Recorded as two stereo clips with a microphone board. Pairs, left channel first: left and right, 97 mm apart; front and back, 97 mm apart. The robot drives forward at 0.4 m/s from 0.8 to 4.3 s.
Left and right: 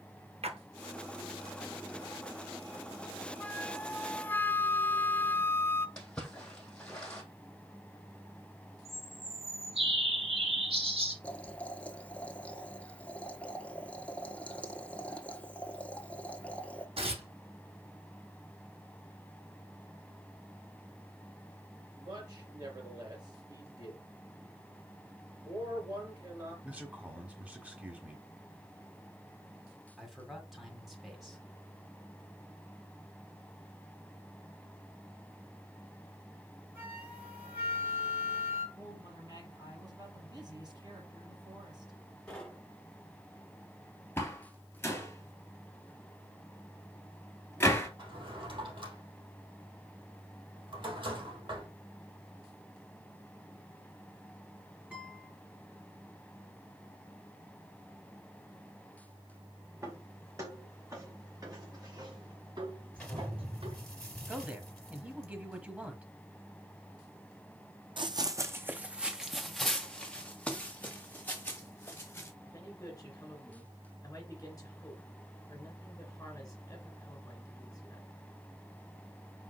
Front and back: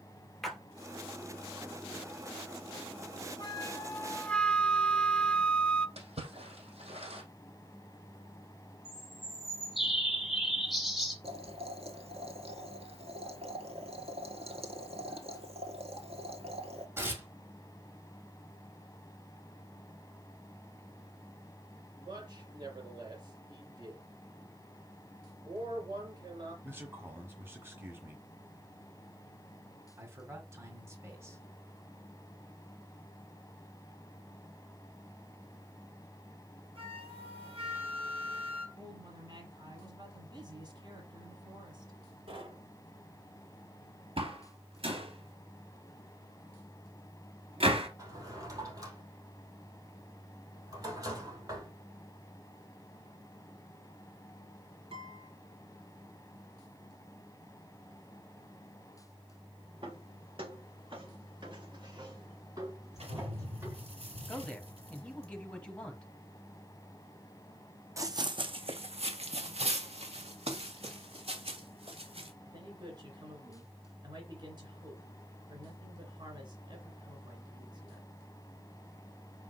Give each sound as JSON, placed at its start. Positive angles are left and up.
{"t": 0.4, "sound": "a splash", "azimuth_deg": -90, "distance_m": 1.1}
{"t": 3.4, "sound": "a flute", "azimuth_deg": 20, "distance_m": 0.7}
{"t": 6.0, "sound": "a splash", "azimuth_deg": 170, "distance_m": 3.0}
{"t": 8.8, "sound": "a bird", "azimuth_deg": -95, "distance_m": 2.0}
{"t": 11.2, "sound": "boiling", "azimuth_deg": 165, "distance_m": 1.1}
{"t": 17.0, "sound": "tearing paper", "azimuth_deg": -115, "distance_m": 3.0}
{"t": 22.0, "sound": "a man speaking", "azimuth_deg": -140, "distance_m": 4.0}
{"t": 26.6, "sound": "a man speaking", "azimuth_deg": -145, "distance_m": 1.3}
{"t": 30.0, "sound": "a man speaking", "azimuth_deg": -175, "distance_m": 1.8}
{"t": 36.8, "sound": "a flute", "azimuth_deg": -165, "distance_m": 3.5}
{"t": 38.8, "sound": "a woman speaking", "azimuth_deg": -140, "distance_m": 4.5}
{"t": 42.3, "sound": "knocking", "azimuth_deg": 170, "distance_m": 2.5}
{"t": 44.2, "sound": "a door slam", "azimuth_deg": 160, "distance_m": 2.5}
{"t": 48.0, "sound": "a drawer", "azimuth_deg": -130, "distance_m": 3.0}
{"t": 54.9, "sound": "a guitar", "azimuth_deg": -165, "distance_m": 4.0}
{"t": 59.8, "sound": "footsteps", "azimuth_deg": -150, "distance_m": 3.5}
{"t": 62.9, "sound": "an explosion", "azimuth_deg": 175, "distance_m": 4.0}
{"t": 64.3, "sound": "a man speaking", "azimuth_deg": -55, "distance_m": 1.2}
{"t": 68.0, "sound": "running footsteps", "azimuth_deg": -125, "distance_m": 0.6}
{"t": 72.5, "sound": "a man speaking", "azimuth_deg": 155, "distance_m": 2.5}